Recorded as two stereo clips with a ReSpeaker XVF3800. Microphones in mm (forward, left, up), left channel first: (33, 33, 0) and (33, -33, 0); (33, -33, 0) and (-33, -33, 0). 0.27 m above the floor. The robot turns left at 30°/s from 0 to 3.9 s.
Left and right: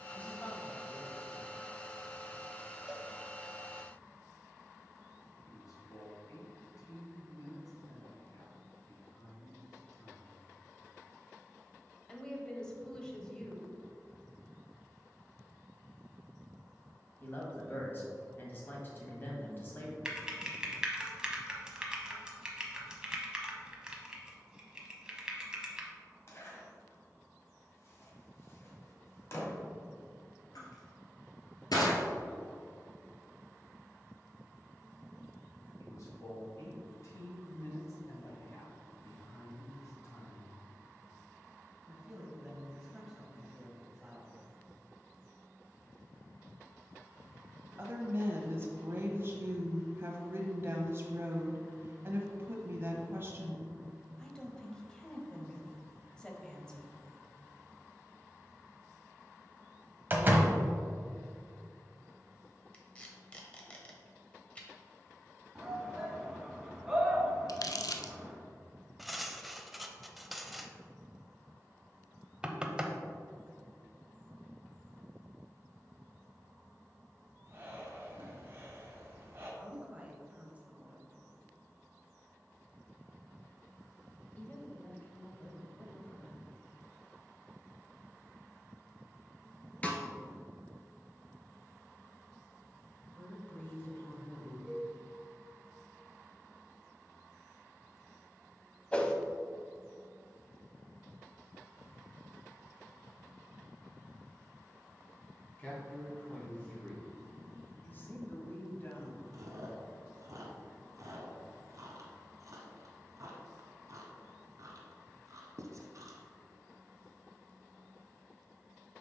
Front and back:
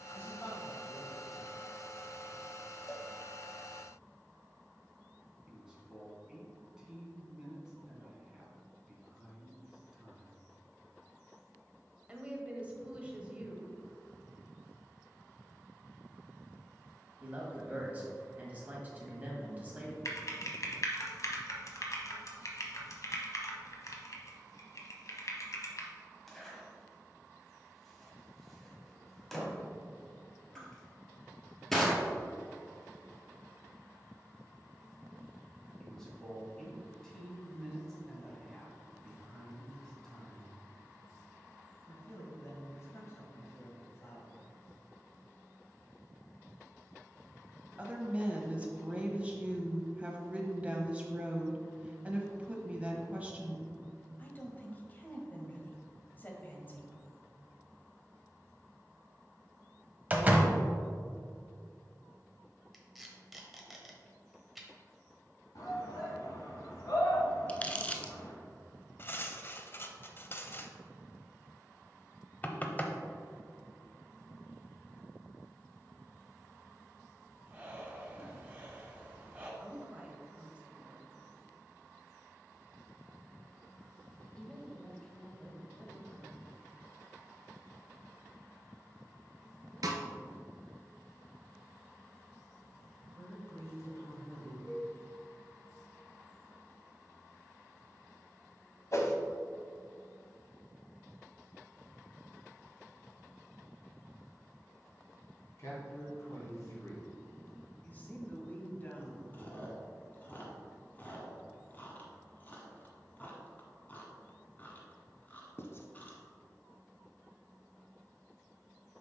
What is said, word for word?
For eighteen minutes, and I haven't behind time. And we have been as foolish as you. He loved the birds, and disliked to condemn them to slavery. He was for eighteen minutes and a half behind time. Philip, then describe something for Flower. Other men as brave as you have ridden down this road and have put me that question. I don't think he can have been ready, said Pansy. Unquiet comes the word. Even the best told women couldn't have done this. Bird breathes upon her wound. Chapter twenty-three. He seemed to lean down.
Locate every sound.
0.1 s a man speaking: 50° left, 1.4 m; by 1.7 s straight ahead, 1.4 m
2.9 s a cowbell: 15° right, 0.8 m; by 3.1 s 25° right, 0.8 m
5.5 s a man speaking: 100° left, 2 m
12.1 s a woman speaking: 145° left, 1.1 m
17.2 s a man speaking: 125° left, 1.9 m
20.1 s typing on a keyboard: 15° right, 1.0 m
26.3 s a zipper: 85° left, 1.5 m
30.6 s crushing: 85° left, 1.8 m
35.8 s a man speaking: 80° left, 2.5 m
41.9 s a man speaking: straight ahead, 1.8 m
47.8 s a woman speaking: 115° right, 1.2 m
54.2 s a woman speaking: 25° left, 1.1 m
60.1 s a door slam: 125° right, 0.9 m
62.7 s tape being pulled: 95° left, 1.1 m
65.5 s a shout: 5° right, 2.5 m
67.5 s crumpling: 70° left, 0.6 m
69.0 s cutlery clinking: straight ahead, 0.6 m
72.4 s knocking: 30° right, 0.7 m
77.5 s breathing: 125° right, 1.9 m
79.6 s a woman speaking: 130° right, 1.0 m
84.3 s a woman speaking: 65° left, 1.1 m
89.8 s a snare drum: 160° left, 0.8 m
93.0 s a woman speaking: 40° left, 2 m
94.7 s a cowbell: 10° right, 2.5 m
98.9 s a whoosh: 25° left, 0.7 m
105.6 s a man speaking: 30° left, 2 m
107.8 s a woman speaking: 50° left, 1.4 m
109.3 s chewing: 60° right, 1.4 m
115.6 s writing: 50° right, 0.7 m